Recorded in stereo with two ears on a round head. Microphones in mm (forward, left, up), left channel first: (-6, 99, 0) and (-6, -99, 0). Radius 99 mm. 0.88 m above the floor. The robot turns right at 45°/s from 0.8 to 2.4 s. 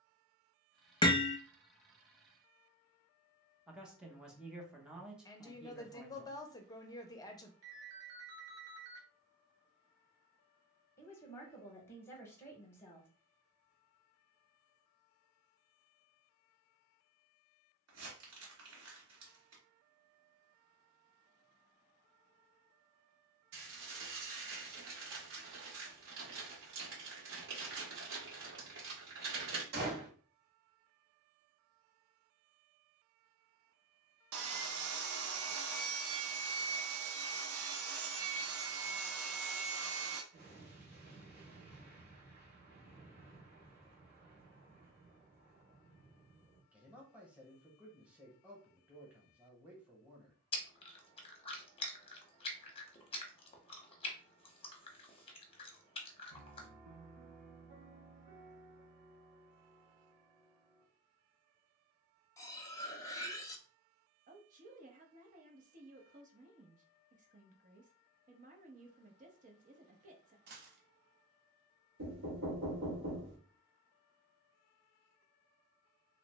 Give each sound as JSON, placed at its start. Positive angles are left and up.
{"t": 1.0, "sound": "hammering", "side_deg": 20, "distance_m": 0.6}
{"t": 3.7, "sound": "a man speaking", "side_deg": -5, "distance_m": 0.7}
{"t": 5.2, "sound": "a woman speaking", "side_deg": 15, "distance_m": 0.5}
{"t": 7.6, "sound": "a ringtone", "side_deg": -65, "distance_m": 1.0}
{"t": 11.0, "sound": "a woman speaking", "side_deg": 10, "distance_m": 0.8}
{"t": 17.9, "sound": "crumpling", "side_deg": -70, "distance_m": 2.0}
{"t": 23.5, "sound": "dishes clattering", "side_deg": -60, "distance_m": 1.7}
{"t": 29.7, "sound": "a gunshot", "side_deg": -65, "distance_m": 1.7}
{"t": 34.3, "sound": "sawing", "side_deg": -70, "distance_m": 0.7}
{"t": 40.3, "sound": "an explosion", "side_deg": -45, "distance_m": 1.5}
{"t": 46.7, "sound": "a man speaking", "side_deg": -5, "distance_m": 1.0}
{"t": 50.5, "sound": "chewing", "side_deg": 25, "distance_m": 0.6}
{"t": 56.3, "sound": "a piano", "side_deg": -80, "distance_m": 1.4}
{"t": 62.4, "sound": "cutlery clinking", "side_deg": 15, "distance_m": 0.5}
{"t": 64.3, "sound": "a woman speaking", "side_deg": -35, "distance_m": 0.8}
{"t": 70.5, "sound": "a dropped coin", "side_deg": -50, "distance_m": 1.0}
{"t": 72.0, "sound": "knocking", "side_deg": -65, "distance_m": 1.2}